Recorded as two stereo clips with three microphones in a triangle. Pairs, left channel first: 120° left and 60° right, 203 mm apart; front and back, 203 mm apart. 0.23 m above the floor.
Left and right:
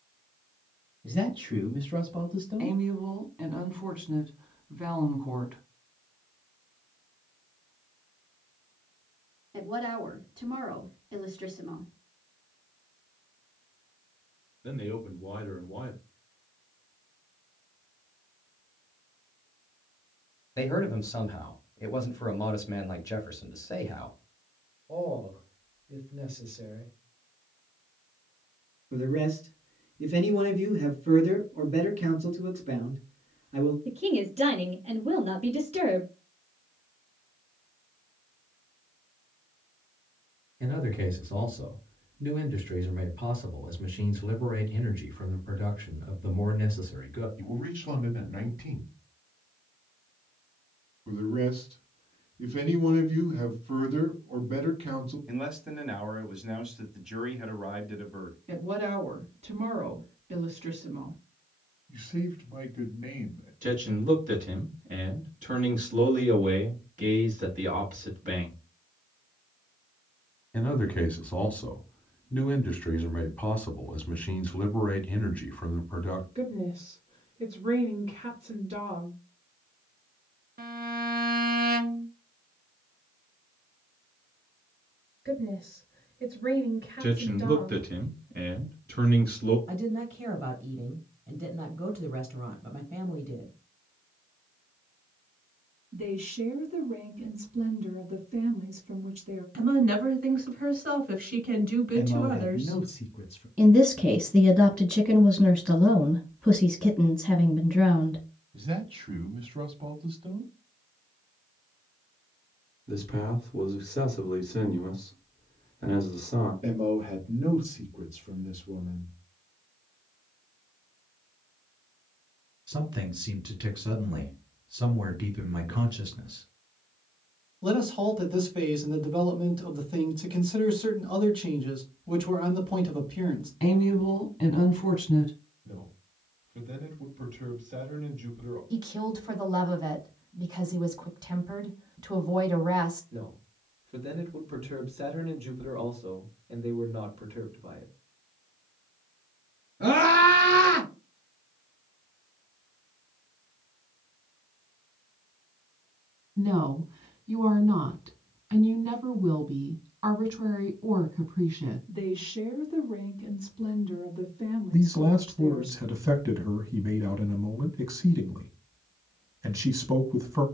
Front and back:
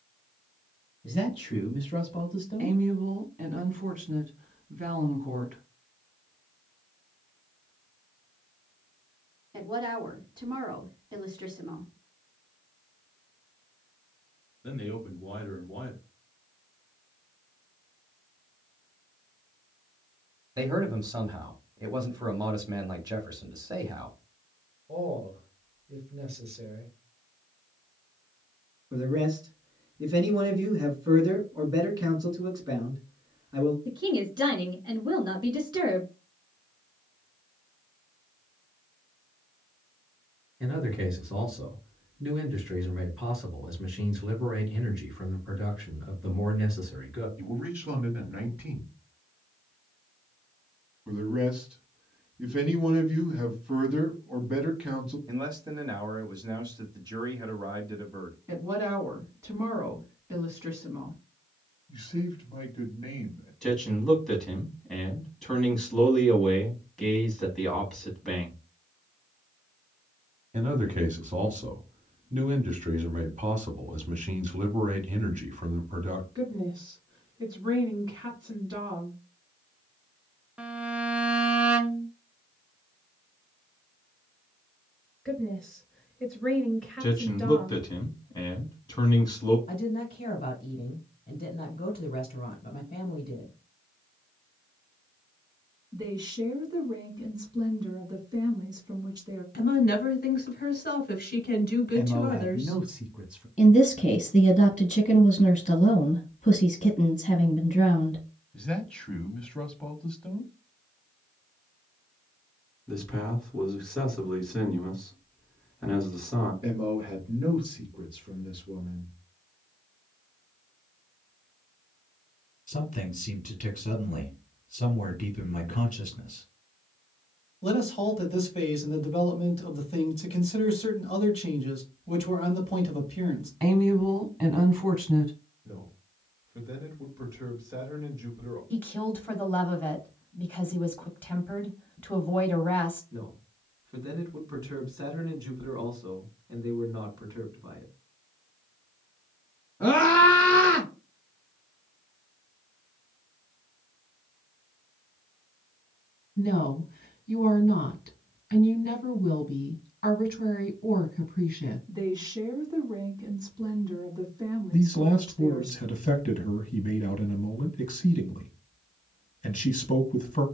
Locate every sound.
1.0 s a man speaking: 25° right, 1.4 m
2.6 s a woman speaking: 140° right, 2.5 m
9.5 s a woman speaking: 120° right, 2 m
14.6 s a man speaking: 85° right, 3 m
20.6 s a man speaking: 155° left, 1.0 m
24.9 s a man speaking: 125° right, 2.5 m
28.9 s a man speaking: 110° right, 2.5 m
33.9 s a woman speaking: 115° right, 2.5 m
40.6 s a man speaking: 95° right, 3 m
47.4 s a man speaking: 95° right, 3 m
51.1 s a man speaking: 100° right, 1.9 m
55.3 s a man speaking: 145° right, 1.2 m
58.5 s a woman speaking: 110° right, 2.5 m
61.9 s a man speaking: 30° right, 1.7 m
63.6 s a man speaking: 85° right, 1.9 m
70.5 s a man speaking: 160° right, 1.1 m
76.3 s a woman speaking: 115° right, 2 m
80.6 s a violin: 95° right, 0.5 m
85.2 s a woman speaking: 85° right, 3.5 m
87.0 s a man speaking: 65° right, 2.5 m
89.7 s a woman speaking: 30° right, 2.0 m
95.9 s a woman speaking: 110° right, 2.5 m
99.5 s a woman speaking: 30° right, 1.9 m
102.0 s a man speaking: 100° left, 1.1 m
103.6 s a woman speaking: 10° left, 1.3 m
108.5 s a man speaking: 80° right, 1.0 m
112.9 s a man speaking: 85° right, 3 m
116.6 s a man speaking: 115° right, 2.5 m
122.7 s a man speaking: 5° right, 1.9 m
127.6 s a man speaking: 25° right, 1.7 m
133.6 s a woman speaking: 130° left, 1.6 m
135.7 s a man speaking: 110° right, 3 m
138.7 s a woman speaking: 65° right, 1.2 m
143.1 s a man speaking: 110° right, 2 m
149.8 s a scream: 80° right, 2.5 m
156.4 s a woman speaking: 15° right, 2 m
161.9 s a woman speaking: 115° right, 1.6 m
164.7 s a man speaking: 5° left, 1.3 m